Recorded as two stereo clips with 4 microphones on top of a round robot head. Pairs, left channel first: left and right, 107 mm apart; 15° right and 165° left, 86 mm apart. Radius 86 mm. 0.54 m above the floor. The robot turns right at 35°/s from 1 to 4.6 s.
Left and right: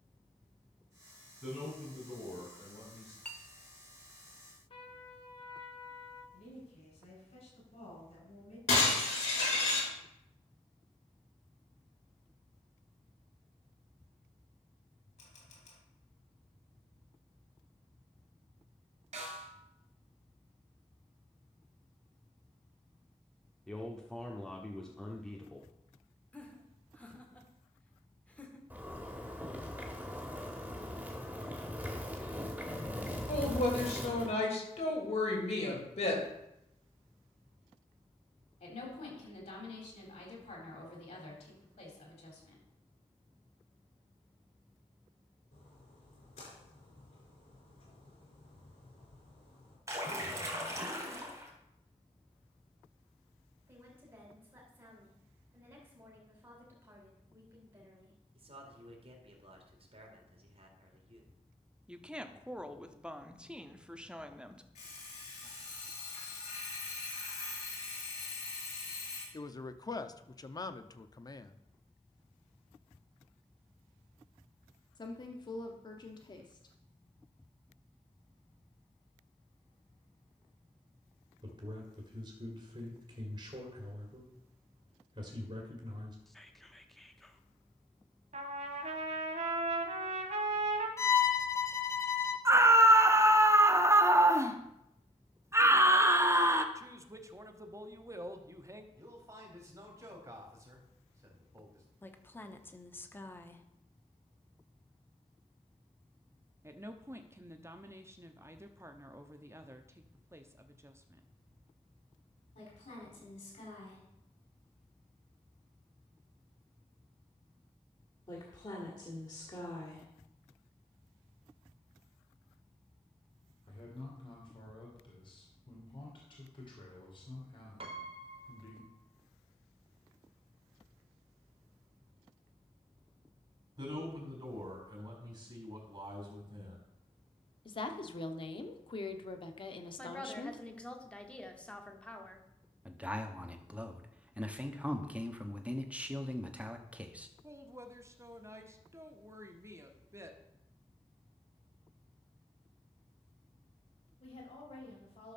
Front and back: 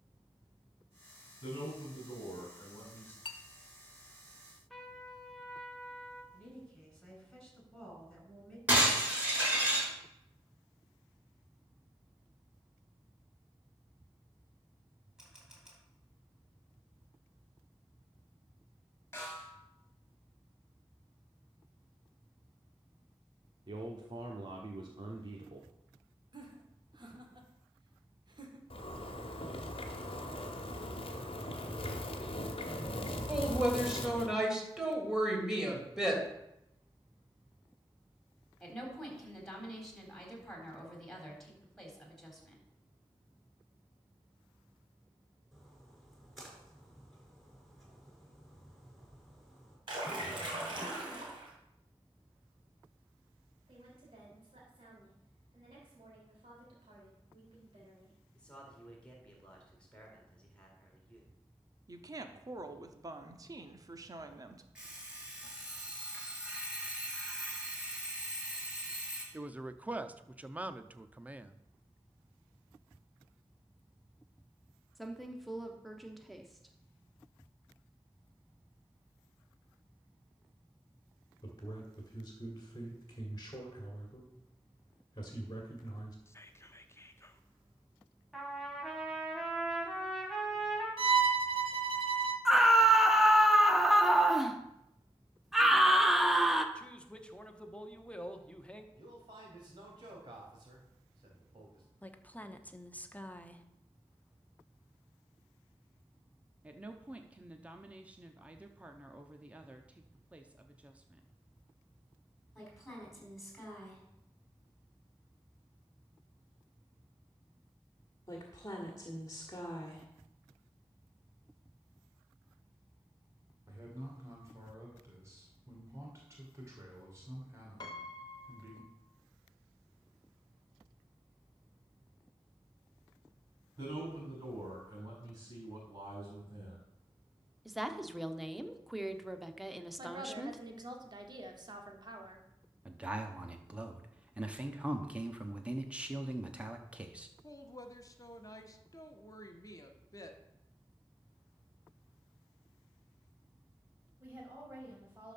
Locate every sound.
1.4 s a man speaking: 5° right, 5 m; by 3.1 s 55° left, 5 m
3.2 s a clink: 10° left, 1.1 m; by 3.4 s 15° left, 1.1 m
4.7 s a trumpet: 75° left, 1.6 m
6.3 s a woman speaking: 70° left, 5.5 m
8.7 s breaking glass: 95° left, 6 m
15.2 s a camera shutter: 85° left, 3.5 m
19.1 s a snare drum: 80° right, 3.5 m
23.7 s a man speaking: 175° left, 1.3 m
26.3 s laughter: 165° left, 2.5 m
28.7 s a zipper: 15° right, 1.0 m
33.3 s a woman speaking: 85° left, 3 m
38.6 s a woman speaking: 70° left, 4 m
45.5 s a splash: 75° left, 4.5 m
49.9 s a splash: 150° right, 3 m
53.7 s a woman speaking: 150° right, 3 m
58.4 s a man speaking: 90° right, 2.5 m
61.9 s a woman speaking: 170° right, 1.0 m
64.8 s an alarm clock: 90° left, 6 m
69.3 s a man speaking: 105° left, 0.7 m
75.0 s a woman speaking: 75° left, 1.0 m
81.4 s a man speaking: 60° right, 1.9 m
86.2 s whispering: 5° left, 0.9 m
88.3 s a trumpet: 105° right, 1.3 m
91.0 s a violin: 155° left, 1.1 m
92.5 s a scream: 105° right, 1.0 m
96.8 s a man speaking: 75° right, 1.0 m
99.0 s a man speaking: 150° right, 3 m
102.0 s a woman speaking: 40° left, 1.0 m
106.6 s a woman speaking: 130° right, 0.7 m
112.5 s a woman speaking: 75° left, 5 m
118.3 s a woman speaking: 40° left, 1.6 m
123.7 s a man speaking: 115° left, 2.5 m
127.8 s a piano: 55° right, 1.0 m
133.8 s a man speaking: 135° right, 4 m
137.7 s a woman speaking: 80° left, 1.0 m
140.0 s a woman speaking: 165° left, 1.5 m
142.8 s a man speaking: 145° right, 1.0 m
147.4 s a woman speaking: 40° right, 1.1 m
154.2 s a woman speaking: 100° left, 3.5 m